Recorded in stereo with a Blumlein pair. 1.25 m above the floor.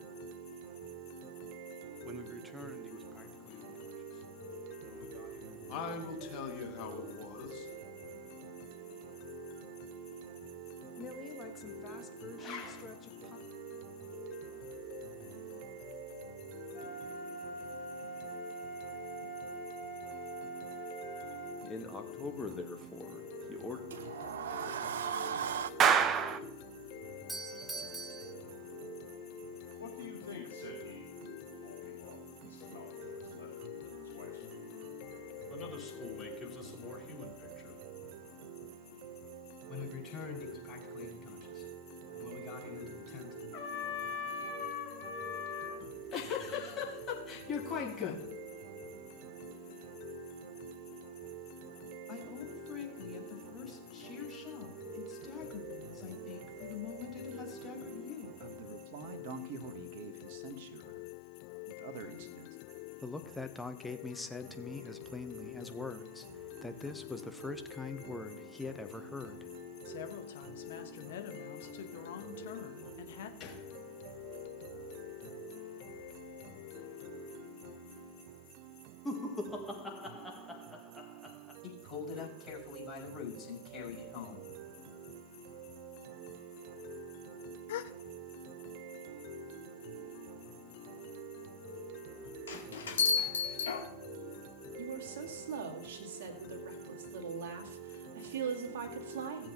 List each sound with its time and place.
2.0 s a man speaking: 40° right, 0.7 m; by 5.6 s 25° left, 4 m
5.7 s a man speaking: 40° left, 2 m
11.0 s a woman speaking: 25° left, 1.6 m
12.4 s a zipper: 25° left, 4.5 m
16.7 s a flute: 70° left, 5 m
21.6 s a man speaking: 15° left, 1.5 m
23.9 s a sliding door: 60° right, 0.5 m
25.8 s a clap: 30° right, 0.6 m
27.3 s a doorbell: 5° right, 1.0 m
29.8 s a man speaking: 70° left, 4.5 m
35.5 s a man speaking: 25° left, 4 m
39.7 s a man speaking: 30° left, 6 m
43.5 s a trumpet: 50° left, 4 m
45.8 s a giggle: 30° left, 3.5 m
52.1 s a woman speaking: 20° left, 4.5 m
58.4 s a man speaking: 50° right, 1.4 m
63.0 s a man speaking: 5° left, 1.0 m
69.8 s a woman speaking: 55° left, 1.3 m
73.4 s a thud: 35° left, 4 m
79.0 s laughter: 5° left, 1.9 m
81.6 s a man speaking: 30° left, 5.5 m
87.7 s a gasp: 55° left, 0.6 m
92.5 s a bell: 65° left, 1.7 m
94.8 s a woman speaking: 55° right, 2 m